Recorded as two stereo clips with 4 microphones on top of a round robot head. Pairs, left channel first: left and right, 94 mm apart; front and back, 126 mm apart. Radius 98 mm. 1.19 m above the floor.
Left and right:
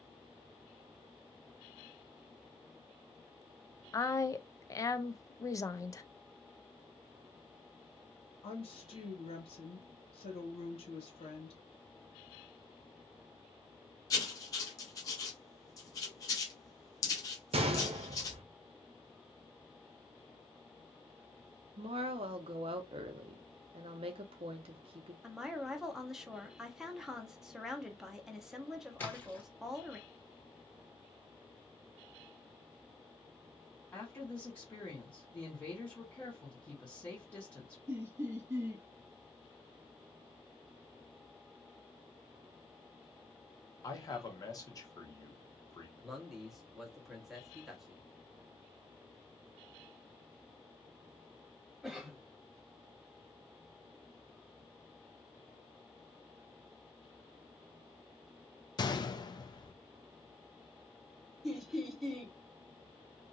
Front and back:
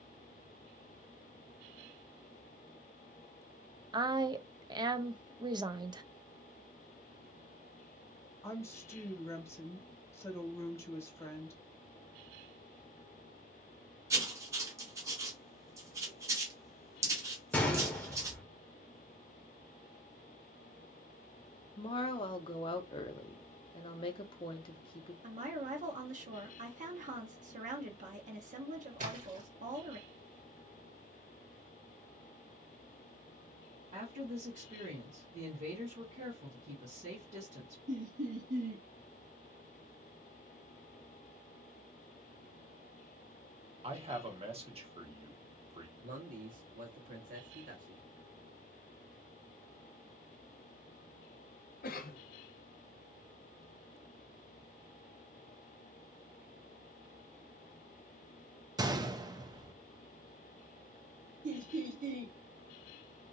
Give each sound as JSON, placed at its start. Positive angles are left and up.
{"t": 3.9, "sound": "a woman speaking", "azimuth_deg": 135, "distance_m": 0.5}
{"t": 8.4, "sound": "a woman speaking", "azimuth_deg": 65, "distance_m": 1.3}
{"t": 14.1, "sound": "writing", "azimuth_deg": 120, "distance_m": 0.6}
{"t": 17.5, "sound": "a gunshot", "azimuth_deg": -80, "distance_m": 0.7}
{"t": 21.8, "sound": "a woman speaking", "azimuth_deg": -60, "distance_m": 0.5}
{"t": 25.2, "sound": "a woman speaking", "azimuth_deg": -175, "distance_m": 1.0}
{"t": 29.0, "sound": "a splash", "azimuth_deg": 160, "distance_m": 1.6}
{"t": 33.9, "sound": "a woman speaking", "azimuth_deg": 155, "distance_m": 1.4}
{"t": 37.9, "sound": "laughter", "azimuth_deg": -155, "distance_m": 1.8}
{"t": 43.8, "sound": "a man speaking", "azimuth_deg": 140, "distance_m": 1.3}
{"t": 46.0, "sound": "a man speaking", "azimuth_deg": -175, "distance_m": 1.3}
{"t": 51.8, "sound": "a cough", "azimuth_deg": 0, "distance_m": 0.7}
{"t": 58.8, "sound": "a gunshot", "azimuth_deg": 125, "distance_m": 0.6}
{"t": 61.4, "sound": "laughter", "azimuth_deg": 180, "distance_m": 1.6}